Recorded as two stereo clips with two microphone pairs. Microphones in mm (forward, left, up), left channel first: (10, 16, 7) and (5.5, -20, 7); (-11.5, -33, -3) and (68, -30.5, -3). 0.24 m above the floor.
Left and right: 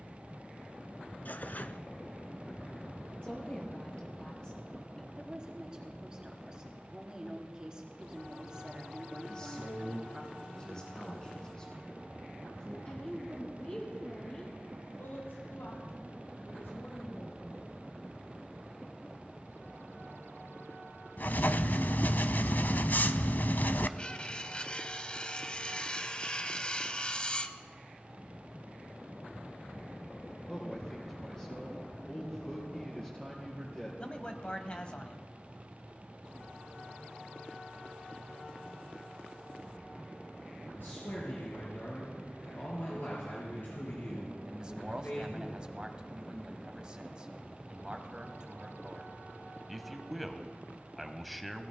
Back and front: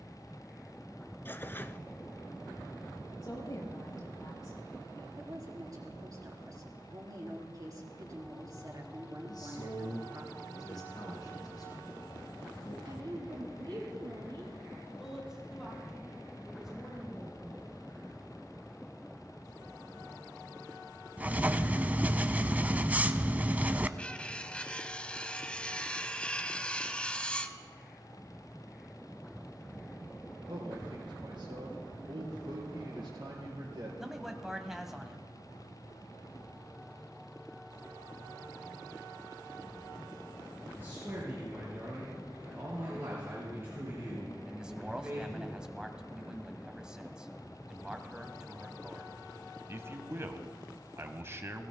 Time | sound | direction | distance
1.2 | tearing paper | 120° left | 0.6 m
3.2 | a woman speaking | 140° left | 5.5 m
5.2 | a woman speaking | 30° right | 4 m
9.3 | a man speaking | 150° left | 8 m
12.8 | a woman speaking | 35° left | 6 m
14.9 | a woman speaking | 85° left | 6.5 m
21.2 | writing | 65° left | 0.5 m
24.0 | cutlery clinking | 115° left | 0.7 m
30.5 | a man speaking | 15° left | 5 m
34.0 | a man speaking | 80° left | 1.4 m
40.7 | a man speaking | 65° left | 5 m
44.5 | a man speaking | 65° right | 1.3 m
49.7 | a man speaking | 5° right | 1.2 m